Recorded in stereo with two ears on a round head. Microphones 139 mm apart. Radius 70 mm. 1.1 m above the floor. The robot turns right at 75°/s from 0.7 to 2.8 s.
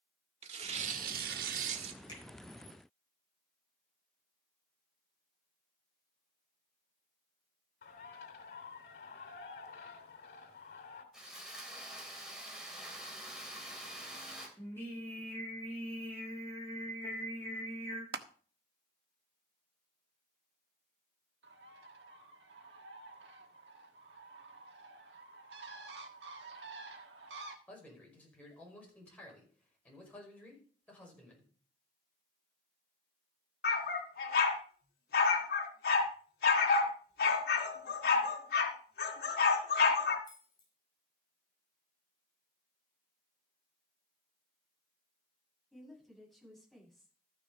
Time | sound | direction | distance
0.4 | tearing paper | 130° right | 1.3 m
2.1 | a finger snap | 30° left (ahead or behind) | 4 m
7.8 | a bird | 60° left (ahead or behind) | 3 m
11.1 | sawing | 5° right (ahead or behind) | 3.5 m
14.6 | singing | 15° left (ahead or behind) | 8 m
18.1 | crushing | 75° right (ahead or behind) | 1.0 m
21.4 | a bird | 85° right | 1.8 m
27.7 | a man speaking | 10° left (ahead or behind) | 5.5 m
33.6 | a dog barking | 70° left (ahead or behind) | 2.5 m
40.3 | keys jangling | 25° left (ahead or behind) | 7.5 m
45.7 | a woman speaking | centre (ahead or behind) | 8 m